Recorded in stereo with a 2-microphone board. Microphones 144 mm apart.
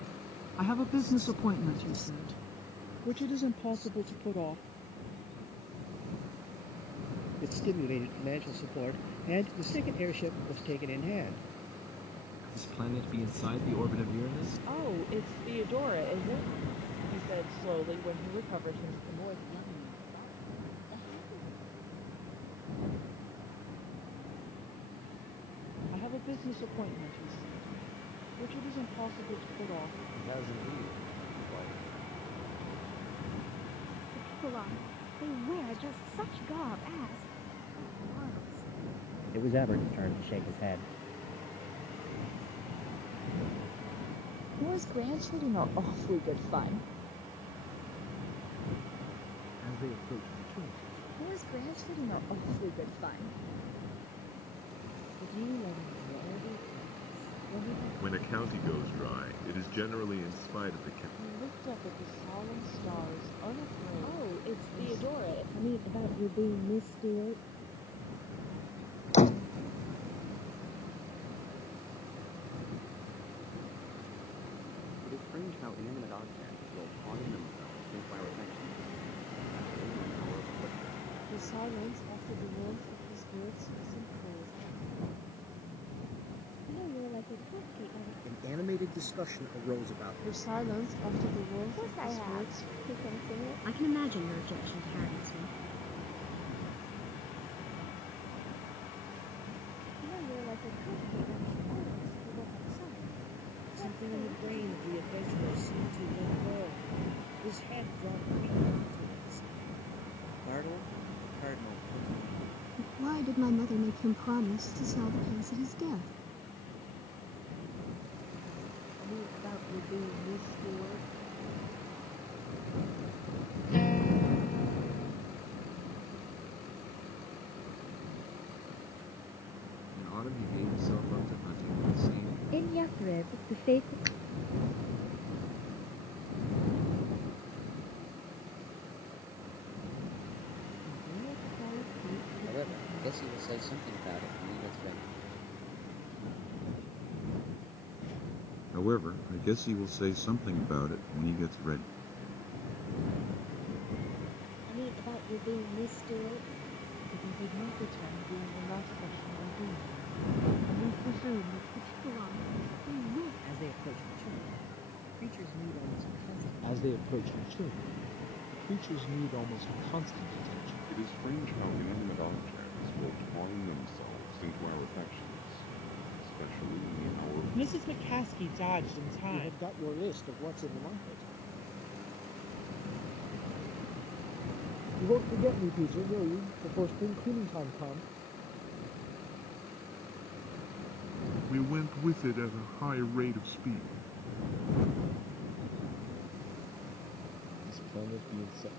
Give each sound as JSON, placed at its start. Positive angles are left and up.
{"t": 0.6, "sound": "a woman speaking", "side_deg": 10}
{"t": 7.4, "sound": "a man speaking", "side_deg": 50}
{"t": 12.4, "sound": "a man speaking", "side_deg": -5}
{"t": 14.7, "sound": "a woman speaking", "side_deg": -50}
{"t": 19.1, "sound": "a woman speaking", "side_deg": 75}
{"t": 25.9, "sound": "a woman speaking", "side_deg": 55}
{"t": 30.1, "sound": "a man speaking", "side_deg": 35}
{"t": 34.1, "sound": "a woman speaking", "side_deg": 0}
{"t": 39.3, "sound": "a man speaking", "side_deg": 80}
{"t": 44.6, "sound": "a woman speaking", "side_deg": -45}
{"t": 49.6, "sound": "a man speaking", "side_deg": 15}
{"t": 51.2, "sound": "a woman speaking", "side_deg": 80}
{"t": 55.2, "sound": "a woman speaking", "side_deg": 60}
{"t": 58.0, "sound": "a man speaking", "side_deg": 15}
{"t": 61.2, "sound": "a woman speaking", "side_deg": 30}
{"t": 64.0, "sound": "a woman speaking", "side_deg": 55}
{"t": 65.5, "sound": "a woman speaking", "side_deg": 45}
{"t": 69.1, "sound": "a door slam", "side_deg": 50}
{"t": 75.0, "sound": "a man speaking", "side_deg": 0}
{"t": 81.3, "sound": "a woman speaking", "side_deg": 45}
{"t": 86.7, "sound": "a woman speaking", "side_deg": 55}
{"t": 88.2, "sound": "a man speaking", "side_deg": -20}
{"t": 90.2, "sound": "a woman speaking", "side_deg": 0}
{"t": 91.8, "sound": "a woman speaking", "side_deg": 10}
{"t": 93.7, "sound": "a woman speaking", "side_deg": -15}
{"t": 100.0, "sound": "a woman speaking", "side_deg": 15}
{"t": 103.8, "sound": "a woman speaking", "side_deg": -45}
{"t": 110.5, "sound": "a man speaking", "side_deg": 80}
{"t": 112.8, "sound": "a woman speaking", "side_deg": -25}
{"t": 119.0, "sound": "a woman speaking", "side_deg": 15}
{"t": 123.7, "sound": "a guitar", "side_deg": 65}
{"t": 130.0, "sound": "a man speaking", "side_deg": 25}
{"t": 132.5, "sound": "a woman speaking", "side_deg": 85}
{"t": 134.1, "sound": "a finger snap", "side_deg": -25}
{"t": 140.8, "sound": "a woman speaking", "side_deg": 50}
{"t": 142.4, "sound": "a man speaking", "side_deg": -30}
{"t": 148.7, "sound": "a man speaking", "side_deg": 20}
{"t": 154.7, "sound": "a woman speaking", "side_deg": 35}
{"t": 157.1, "sound": "a woman speaking", "side_deg": 25}
{"t": 161.8, "sound": "a woman speaking", "side_deg": -30}
{"t": 163.4, "sound": "a man speaking", "side_deg": 60}
{"t": 166.6, "sound": "a man speaking", "side_deg": 50}
{"t": 170.9, "sound": "a man speaking", "side_deg": 85}
{"t": 177.5, "sound": "a woman speaking", "side_deg": 45}
{"t": 179.3, "sound": "a man speaking", "side_deg": 25}
{"t": 185.0, "sound": "a man speaking", "side_deg": -10}
{"t": 191.5, "sound": "a man speaking", "side_deg": -15}
{"t": 197.6, "sound": "a man speaking", "side_deg": -30}